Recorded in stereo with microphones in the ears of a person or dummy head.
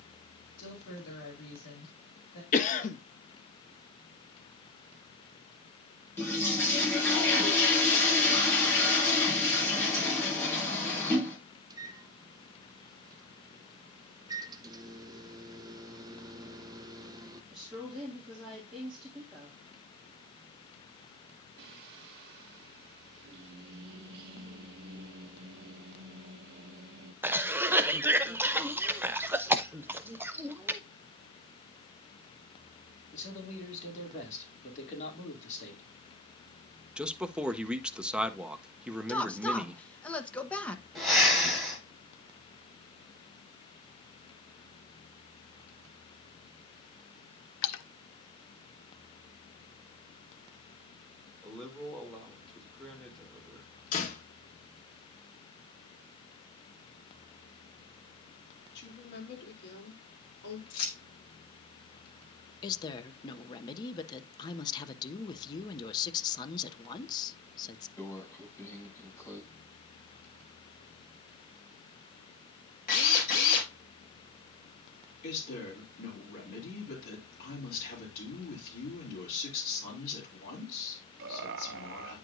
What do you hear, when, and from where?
0.6 s a woman speaking: 70° left (ahead or behind), 3 m
2.5 s a cough: 45° left (ahead or behind), 1.3 m
6.2 s a toilet flushing: 15° left (ahead or behind), 3 m
11.7 s a microwave: 20° right (ahead or behind), 0.6 m
17.5 s a woman speaking: centre (ahead or behind), 2.5 m
21.6 s singing: 55° right (ahead or behind), 1.4 m
27.2 s a cough: 15° right (ahead or behind), 0.5 m
33.1 s a man speaking: 40° left (ahead or behind), 2.5 m
37.0 s a man speaking: 5° right (ahead or behind), 0.6 m
39.1 s a woman speaking: 10° left (ahead or behind), 0.9 m
41.0 s breathing: centre (ahead or behind), 6 m
47.6 s a splash: 80° left, 0.5 m
51.4 s a man speaking: 5° left (ahead or behind), 3 m
53.9 s a door slam: 45° left (ahead or behind), 1.3 m
58.8 s a woman speaking: 60° left (ahead or behind), 3 m
60.7 s keys jangling: 80° left, 2 m
62.6 s a woman speaking: 25° left (ahead or behind), 0.5 m
68.0 s a microwave: 20° left (ahead or behind), 5 m
72.9 s a drill: 45° left (ahead or behind), 3 m
75.2 s a woman speaking: 50° left (ahead or behind), 3 m
81.2 s laughter: 70° right (ahead or behind), 1.3 m